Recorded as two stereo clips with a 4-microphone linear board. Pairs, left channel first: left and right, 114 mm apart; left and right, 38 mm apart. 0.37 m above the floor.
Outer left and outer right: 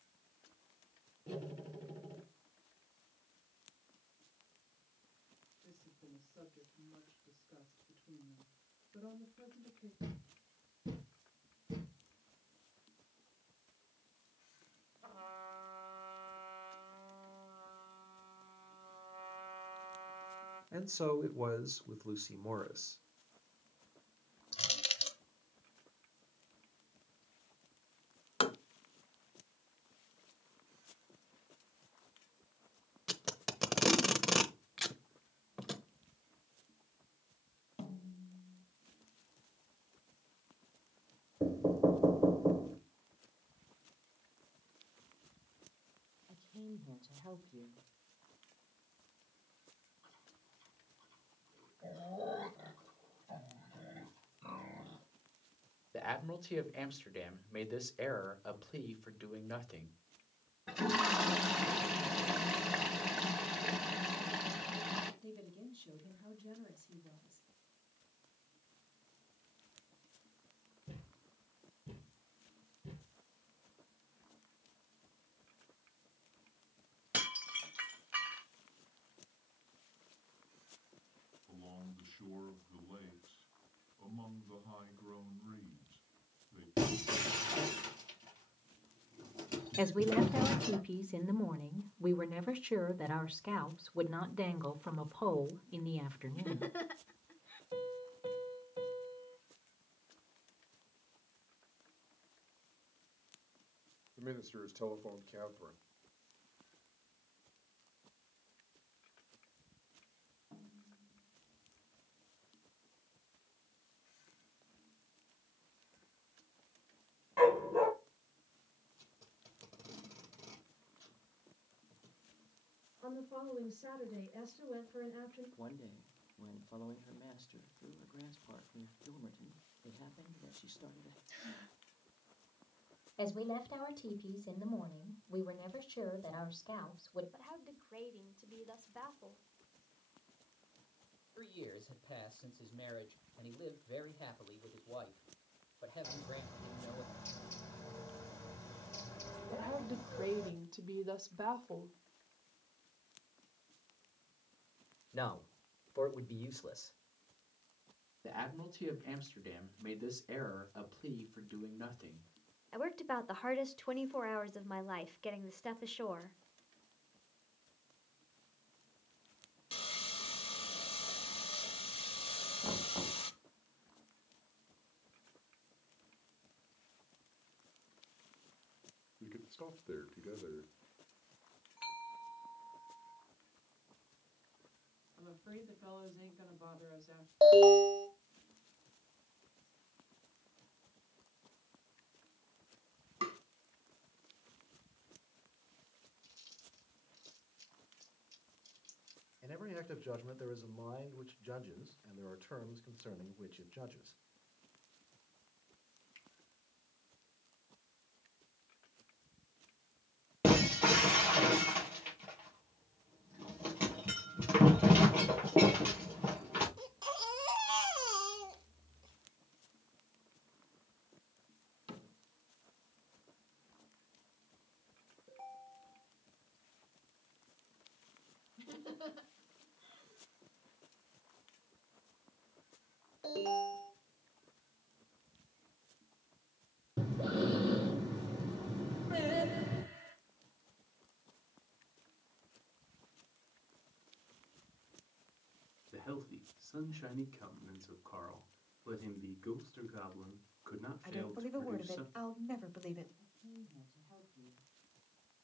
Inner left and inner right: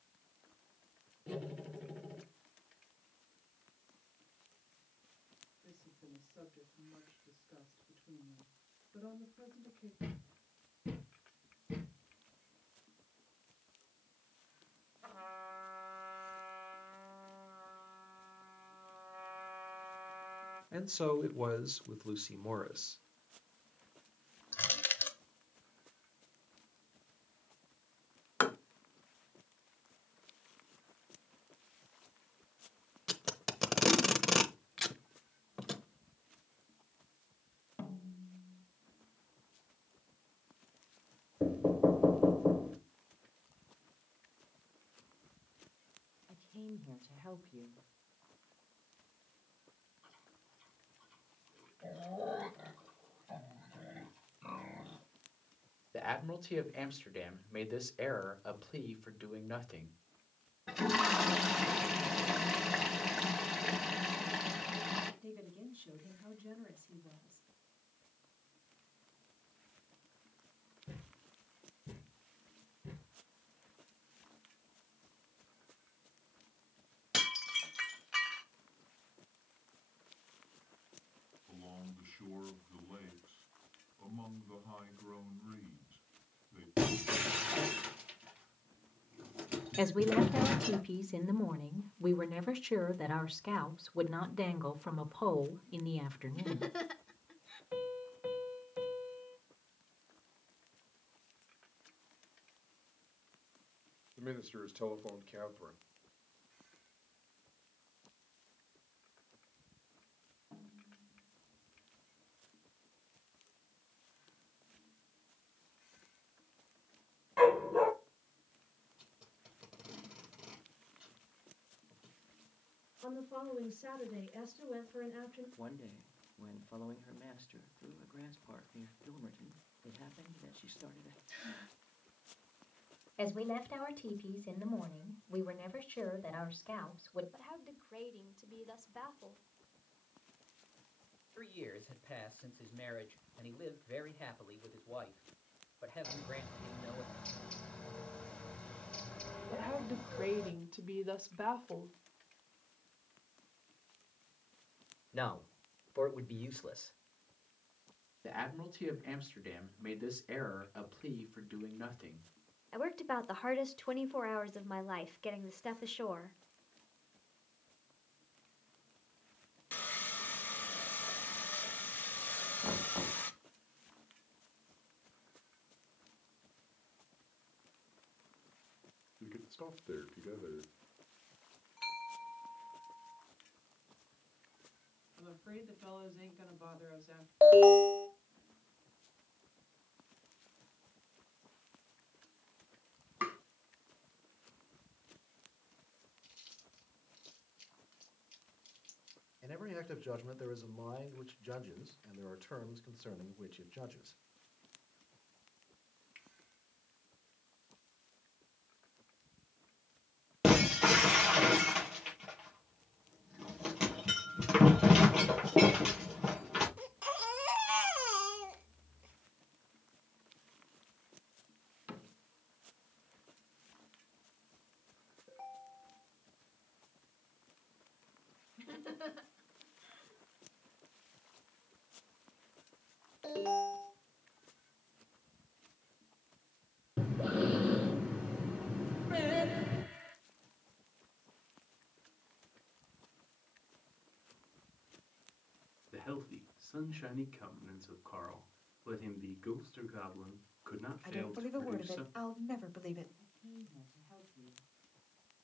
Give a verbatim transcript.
This had been a subject much discussed between them, but on the present occasion... And so it was with Lucy Morris. I came here to help you. The Admiralty of Amsterdam made this error a plea for doing nothing. David again showed him how generous he was. Along the shore of the lakes, among the high-grown reeds, they... As we left our teepees in the morning, we were never sure that our scalps would not dangle from a pole in the afternoon. The minister has telephoned Catherine. On the following Saturday, Esther went for an afternoon. One day, when following her master through a grass park near Gilmerton, it happened that she started a... As we left our teepees in the morning, we were never sure that our scalps would... But how degrading to be thus baffled. Three years had passed since his marriage, and he lived very happily with his wife. But heaven granted him no... But how degrading to be thus baffled. No, for it would be useless. The Admiralty of Amsterdam made this error a plea for doing nothing. I worked about the hardest twenty-four hours of my life getting the stuff ashore. We could stop there together. I'm afraid the fellows ain't gonna bother us after. In every act of judgment there is a mind which judges, and there are terms concerning which it judges. The healthy, sunshiny countenance of Carl, let him be ghost or goblin, could not fail to produce... I don't believe a word of it. I'll never believe it. I came here to help you.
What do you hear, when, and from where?
1.3 s cutlery clinking: 35° right (ahead or behind), 4.5 m
5.6 s a woman speaking: 30° right (ahead or behind), 4 m
10.0 s a thud: 35° right (ahead or behind), 2 m
15.0 s a trumpet: 50° right (ahead or behind), 2.5 m
20.7 s a man speaking: 25° right (ahead or behind), 0.8 m
24.5 s crushing: 65° left (ahead or behind), 1.1 m
28.4 s tapping: 55° left (ahead or behind), 0.6 m
33.1 s tape being pulled: centre (ahead or behind), 0.9 m
37.8 s a snare drum: 70° left (ahead or behind), 1.0 m
41.4 s knocking: 30° right (ahead or behind), 0.8 m
46.3 s a woman speaking: 40° right (ahead or behind), 1.1 m
50.0 s chewing: 30° right (ahead or behind), 4.5 m
55.9 s a man speaking: centre (ahead or behind), 1.8 m
60.7 s a toilet flushing: 5° right (ahead or behind), 1.7 m
65.2 s a woman speaking: 45° right (ahead or behind), 3 m
70.9 s a thud: 60° right (ahead or behind), 2.5 m
77.1 s dishes clattering: 15° right (ahead or behind), 1.2 m
81.5 s a man speaking: 45° right (ahead or behind), 2.0 m
86.8 s breaking glass: 40° right (ahead or behind), 3.5 m
89.8 s a woman speaking: 10° right (ahead or behind), 0.8 m
96.4 s laughter: 15° left (ahead or behind), 0.8 m
97.7 s a piano: 45° right (ahead or behind), 1.0 m
104.2 s a man speaking: 30° right (ahead or behind), 1.1 m
110.5 s a snare drum: 40° right (ahead or behind), 5.5 m
117.4 s a dog barking: 20° right (ahead or behind), 3.5 m
119.0 s tape being pulled: 25° right (ahead or behind), 4 m
123.0 s a woman speaking: 35° right (ahead or behind), 6 m
125.6 s a man speaking: 35° left (ahead or behind), 1.0 m
131.3 s a gasp: 30° right (ahead or behind), 5 m
133.2 s a woman speaking: 40° left (ahead or behind), 1.3 m
137.3 s a woman speaking: 15° right (ahead or behind), 1.2 m
141.4 s a man speaking: 40° left (ahead or behind), 1.5 m
146.0 s a bird: 20° left (ahead or behind), 1.7 m
149.5 s a woman speaking: 40° right (ahead or behind), 1.2 m
155.1 s a man speaking: 25° left (ahead or behind), 1.3 m
158.2 s a man speaking: 35° right (ahead or behind), 3 m
162.7 s a woman speaking: centre (ahead or behind), 1.1 m
169.7 s sawing: 55° left (ahead or behind), 0.7 m
172.6 s knocking: 35° right (ahead or behind), 2.5 m
179.2 s a man speaking: 5° left (ahead or behind), 1.2 m
181.8 s a bell: 10° right (ahead or behind), 2 m
185.2 s a woman speaking: 30° right (ahead or behind), 3 m
187.4 s an alarm: 45° right (ahead or behind), 1.9 m
193.2 s tapping: 55° right (ahead or behind), 1.6 m
196.2 s chewing: 30° right (ahead or behind), 2.5 m
199.4 s a man speaking: 15° right (ahead or behind), 1.6 m
206.2 s a finger snap: 40° right (ahead or behind), 3 m
210.4 s breaking glass: 20° right (ahead or behind), 4.5 m
216.8 s a baby crying: 40° right (ahead or behind), 1.2 m
221.9 s a cupboard door: 50° right (ahead or behind), 1.3 m
225.3 s a ringtone: 50° right (ahead or behind), 1.9 m
228.6 s laughter: 40° right (ahead or behind), 2.5 m
233.2 s an alarm: 35° right (ahead or behind), 5.5 m
237.0 s breathing: 35° right (ahead or behind), 4 m
239.1 s singing: 30° right (ahead or behind), 5 m
245.9 s a man speaking: 30° right (ahead or behind), 3 m
251.0 s a woman speaking: 10° right (ahead or behind), 1.8 m
253.2 s a woman speaking: 40° right (ahead or behind), 3.5 m